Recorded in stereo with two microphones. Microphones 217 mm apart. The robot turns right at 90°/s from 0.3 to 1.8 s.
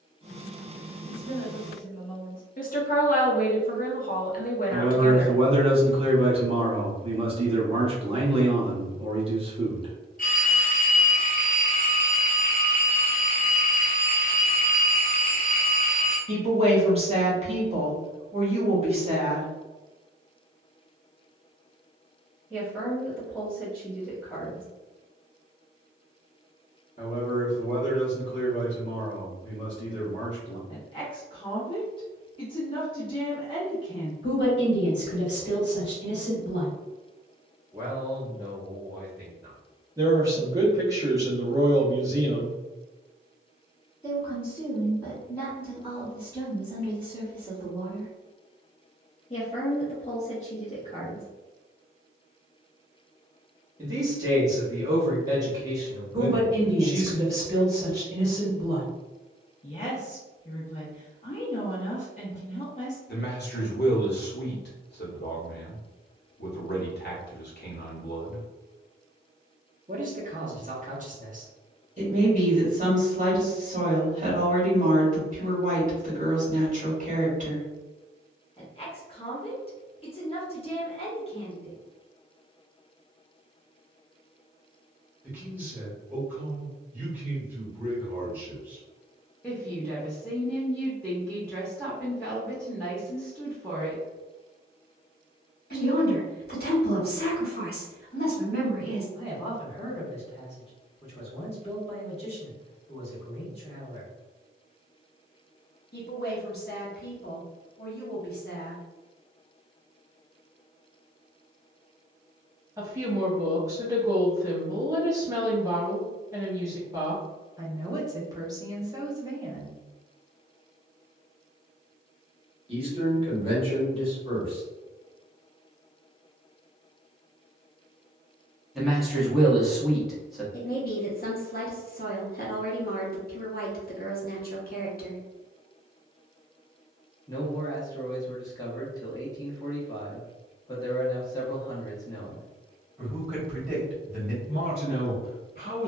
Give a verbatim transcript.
Mister Carlyle waited for her in the hall, and they went out However, if the together. weather doesn't clear by tomorrow, we must either march blindly on or reduce food. Keep away from sad people, or you will be sad. He affirmed that the Poles had cheated at cards. However, if the weather doesn't clear by tomorrow, we must either march blind. An ex-convict? It's enough to damn any can. Who but Indians could have spilled such innocent blood? Well, no, I think not. There are some good pictures in the Royal Museum. They will come soon, but not until all of the stone is under the surface of the water. He affirmed that the Poles had cheated at cards. In these days of the over-education of Who but women, Indians she's could have spilled such innocent blood? Yes, he replied. I know enough and can help my... The master's will is sweet, said the dogman, with a ready tact of his canine blood. What is the cause of his unconsciousness? It may be that some slightest soil had already marred the pure white of the girl's natural character. An ex-convict? It's enough to damn any candidate. The king said, "O come, you came through great hardships." If you'd ever seen him, you'd think he dressed up in velvet and nice and stood for it. Yonder, the temple of sacrifice, unless my memory is... I have often heard of this passage, which was once built by a magician who was a great traveler. Keep away from sad people, or you will be sad. A few more books, and a gold thimble, and a smelling bottle, and a music box. I know it's in Percy, and so's Van. Eastern Convention dispersed. The master's will is sweet, said... It may be that some slightest soil had already marred the pure white of the girl's natural character. No more asteroids were discovered till eighteen forty-five, but there are now several hundreds known. For who could predict the... Martineau, how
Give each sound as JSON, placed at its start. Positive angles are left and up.
{"t": 1.0, "sound": "a woman speaking", "azimuth_deg": 125, "distance_m": 1.6}
{"t": 2.6, "sound": "a woman speaking", "side_deg": 40, "distance_m": 0.7}
{"t": 4.7, "sound": "a man speaking", "side_deg": -25, "distance_m": 0.9}
{"t": 10.2, "sound": "a phone ringing", "side_deg": 40, "distance_m": 0.6}
{"t": 16.3, "sound": "a woman speaking", "side_deg": -30, "distance_m": 1.1}
{"t": 22.5, "sound": "a woman speaking", "side_deg": 5, "distance_m": 1.2}
{"t": 27.0, "sound": "a man speaking", "side_deg": 35, "distance_m": 1.0}
{"t": 30.7, "sound": "a woman speaking", "side_deg": 25, "distance_m": 1.0}
{"t": 34.2, "sound": "a woman speaking", "side_deg": 55, "distance_m": 1.4}
{"t": 37.7, "sound": "a man speaking", "side_deg": -5, "distance_m": 0.9}
{"t": 40.0, "sound": "a man speaking", "side_deg": -15, "distance_m": 0.8}
{"t": 44.0, "sound": "a woman speaking", "side_deg": 10, "distance_m": 1.2}
{"t": 49.3, "sound": "a woman speaking", "side_deg": 30, "distance_m": 0.7}
{"t": 53.8, "sound": "a man speaking", "side_deg": -15, "distance_m": 1.3}
{"t": 56.1, "sound": "a woman speaking", "side_deg": -15, "distance_m": 1.5}
{"t": 59.6, "sound": "a woman speaking", "side_deg": 35, "distance_m": 0.7}
{"t": 63.1, "sound": "a man speaking", "side_deg": 50, "distance_m": 1.2}
{"t": 69.9, "sound": "a man speaking", "side_deg": -35, "distance_m": 0.8}
{"t": 72.0, "sound": "a woman speaking", "side_deg": -35, "distance_m": 1.1}
{"t": 78.6, "sound": "a woman speaking", "side_deg": 25, "distance_m": 1.1}
{"t": 85.2, "sound": "a man speaking", "side_deg": -10, "distance_m": 1.3}
{"t": 89.4, "sound": "a woman speaking", "side_deg": 5, "distance_m": 0.8}
{"t": 95.7, "sound": "a woman speaking", "side_deg": 50, "distance_m": 1.6}
{"t": 99.2, "sound": "a man speaking", "side_deg": 30, "distance_m": 1.3}
{"t": 105.9, "sound": "a woman speaking", "side_deg": 50, "distance_m": 0.9}
{"t": 112.8, "sound": "a woman speaking", "side_deg": -15, "distance_m": 1.2}
{"t": 117.6, "sound": "a woman speaking", "side_deg": -15, "distance_m": 0.7}
{"t": 122.7, "sound": "a man speaking", "side_deg": -25, "distance_m": 1.2}
{"t": 128.8, "sound": "a man speaking", "side_deg": 0, "distance_m": 0.9}
{"t": 130.5, "sound": "a woman speaking", "side_deg": 45, "distance_m": 0.8}
{"t": 137.3, "sound": "a man speaking", "side_deg": 15, "distance_m": 0.9}
{"t": 143.0, "sound": "a man speaking", "side_deg": -5, "distance_m": 1.5}
{"t": 144.5, "sound": "a man speaking", "side_deg": 50, "distance_m": 1.7}